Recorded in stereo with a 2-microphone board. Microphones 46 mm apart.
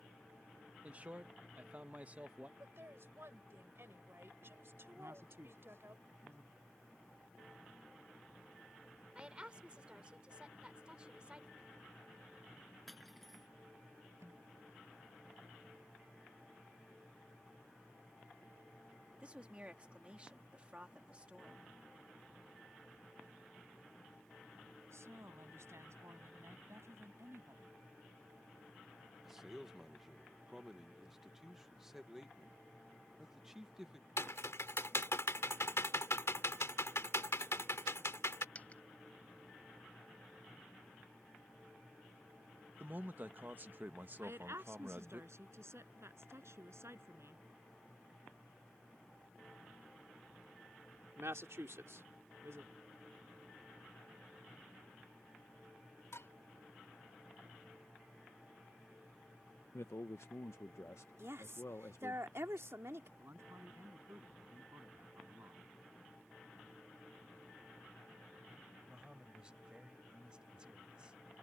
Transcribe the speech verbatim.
In short, I found myself what? But there's one thing anyway. Jim's too old to be dug up. I had asked Missus Darcy to set that statue beside me. This was mere exclamation, the froth of the storm. Cyril understands Boiling Neck better than anybody. The sales manager of a prominent institution said lately that the chief difficulty... The moment I concentrate myself on Comrade... I had asked Missus Darcy to set that statue aside for me. Massachusetts, is it? With all which wounds were dressed. Yes, as well as there are ever so many. Muhammad was very earnest and serious.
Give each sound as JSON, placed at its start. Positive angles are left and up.
{"t": 0.8, "sound": "a man speaking", "side_deg": -30}
{"t": 2.6, "sound": "a woman speaking", "side_deg": -60}
{"t": 5.0, "sound": "a woman speaking", "side_deg": -60}
{"t": 9.2, "sound": "a woman speaking", "side_deg": -20}
{"t": 12.9, "sound": "cutlery clinking", "side_deg": 5}
{"t": 14.2, "sound": "a snare drum", "side_deg": -75}
{"t": 19.2, "sound": "a woman speaking", "side_deg": -25}
{"t": 24.9, "sound": "a woman speaking", "side_deg": -80}
{"t": 29.2, "sound": "a man speaking", "side_deg": -10}
{"t": 34.2, "sound": "typing on a keyboard", "side_deg": 75}
{"t": 38.5, "sound": "a dropped coin", "side_deg": 35}
{"t": 42.8, "sound": "a man speaking", "side_deg": -40}
{"t": 44.2, "sound": "a woman speaking", "side_deg": -70}
{"t": 51.2, "sound": "a woman speaking", "side_deg": -80}
{"t": 56.1, "sound": "dishes clattering", "side_deg": 70}
{"t": 59.7, "sound": "a man speaking", "side_deg": 75}
{"t": 61.2, "sound": "a woman speaking", "side_deg": -70}
{"t": 63.2, "sound": "a man speaking", "side_deg": -75}
{"t": 68.9, "sound": "a man speaking", "side_deg": -20}